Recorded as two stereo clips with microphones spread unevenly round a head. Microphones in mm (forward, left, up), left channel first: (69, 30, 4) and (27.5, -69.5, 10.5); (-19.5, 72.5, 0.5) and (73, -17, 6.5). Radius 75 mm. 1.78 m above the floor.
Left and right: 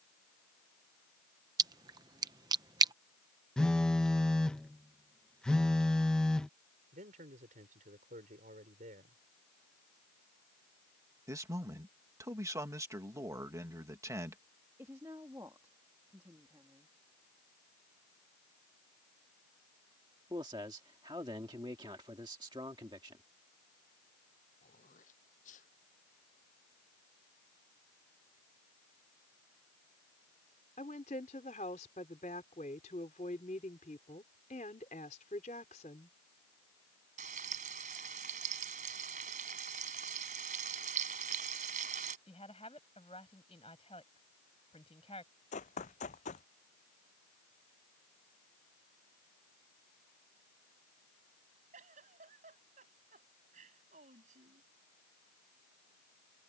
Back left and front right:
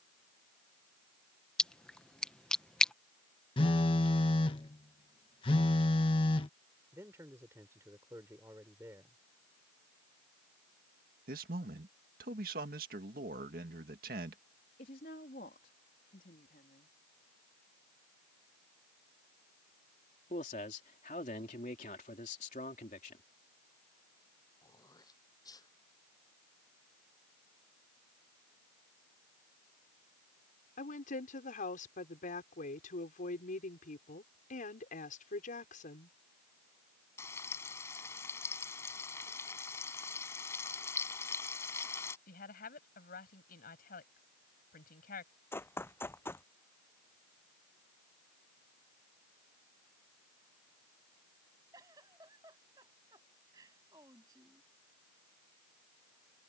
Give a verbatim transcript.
He then turned his attention to the clergy already there. This moment, Toby saw Mister Lord enter the tent. "It is now what?" continued Henry. Poole says, "How then can we account for this strong conviction?" "I went into the house by the back way to avoid meeting people, and asked for Jackson." He had a habit of writing in italics, printing characters. Oh, gee.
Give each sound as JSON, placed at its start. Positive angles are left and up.
{"t": 1.6, "sound": "a splash", "azimuth_deg": -140}
{"t": 3.6, "sound": "a phone buzzing", "azimuth_deg": 155}
{"t": 6.9, "sound": "a man speaking", "azimuth_deg": -120}
{"t": 11.3, "sound": "a man speaking", "azimuth_deg": -50}
{"t": 14.8, "sound": "a woman speaking", "azimuth_deg": 175}
{"t": 20.3, "sound": "a man speaking", "azimuth_deg": -175}
{"t": 24.6, "sound": "throat clearing", "azimuth_deg": 75}
{"t": 30.8, "sound": "a woman speaking", "azimuth_deg": 115}
{"t": 37.2, "sound": "frying", "azimuth_deg": -150}
{"t": 42.3, "sound": "a woman speaking", "azimuth_deg": 125}
{"t": 45.5, "sound": "running footsteps", "azimuth_deg": 65}
{"t": 51.7, "sound": "a giggle", "azimuth_deg": -115}